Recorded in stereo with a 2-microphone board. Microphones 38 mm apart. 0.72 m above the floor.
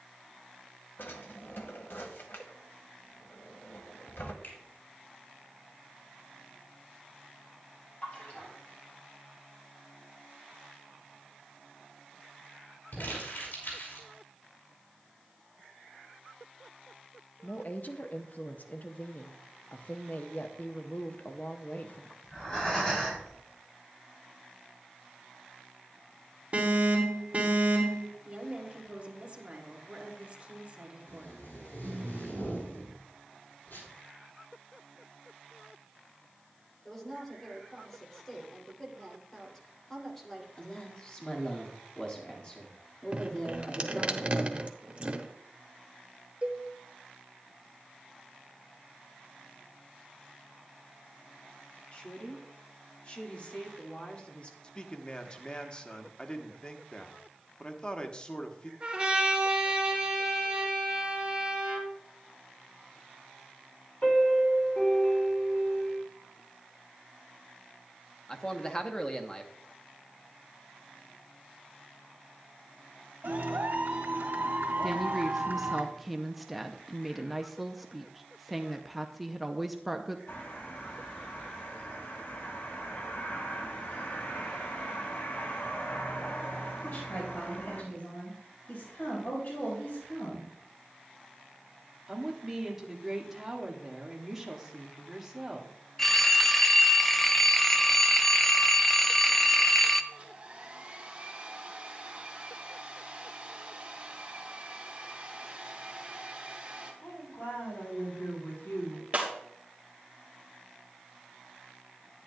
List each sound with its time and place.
1.0 s a drawer: 75° left (ahead or behind), 1.2 m
4.4 s a finger snap: 75° left (ahead or behind), 4 m
8.0 s a splash: 45° left (ahead or behind), 4 m
12.9 s crumpling: 80° left, 5 m
17.4 s a woman speaking: 50° left (ahead or behind), 0.8 m
22.2 s breathing: 25° left (ahead or behind), 4 m
26.5 s an alarm: 40° right (ahead or behind), 2.5 m
28.2 s a woman speaking: 35° right (ahead or behind), 2 m
31.1 s tape being pulled: 85° left, 5 m
36.9 s a woman speaking: 15° left (ahead or behind), 2.5 m
40.6 s a man speaking: 30° left (ahead or behind), 1.8 m
43.1 s dripping: 35° right (ahead or behind), 0.9 m
46.4 s a cowbell: 35° right (ahead or behind), 1.0 m
51.9 s a woman speaking: 35° left (ahead or behind), 1.8 m
54.6 s a man speaking: 25° left (ahead or behind), 0.9 m
58.8 s a trumpet: 20° right (ahead or behind), 3 m
64.0 s a piano: 40° left (ahead or behind), 2.5 m
68.3 s a man speaking: 20° left (ahead or behind), 0.9 m
73.2 s a clap: 65° right (ahead or behind), 2 m
74.8 s a woman speaking: centre (ahead or behind), 0.5 m
80.3 s a bird: 75° left (ahead or behind), 1.7 m
86.8 s a woman speaking: 70° left (ahead or behind), 4.5 m
92.1 s a woman speaking: 10° right (ahead or behind), 1.8 m
96.0 s a phone ringing: 10° left (ahead or behind), 0.5 m
100.1 s a hair dryer: 35° right (ahead or behind), 2 m
107.0 s a woman speaking: 80° left, 6 m
109.1 s breaking glass: 40° right (ahead or behind), 2.0 m